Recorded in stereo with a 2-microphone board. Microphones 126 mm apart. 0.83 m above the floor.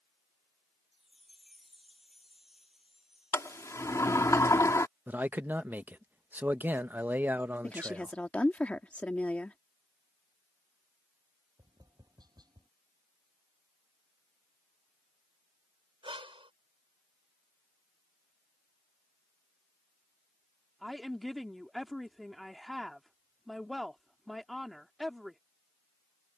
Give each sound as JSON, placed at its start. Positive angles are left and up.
{"t": 0.9, "sound": "a chime", "side_deg": 0}
{"t": 3.3, "sound": "a sliding door", "side_deg": 25}
{"t": 5.1, "sound": "a man speaking", "side_deg": -15}
{"t": 7.6, "sound": "a woman speaking", "side_deg": 10}
{"t": 11.6, "sound": "tapping", "side_deg": -30}
{"t": 16.0, "sound": "breathing", "side_deg": -45}
{"t": 20.8, "sound": "a woman speaking", "side_deg": 0}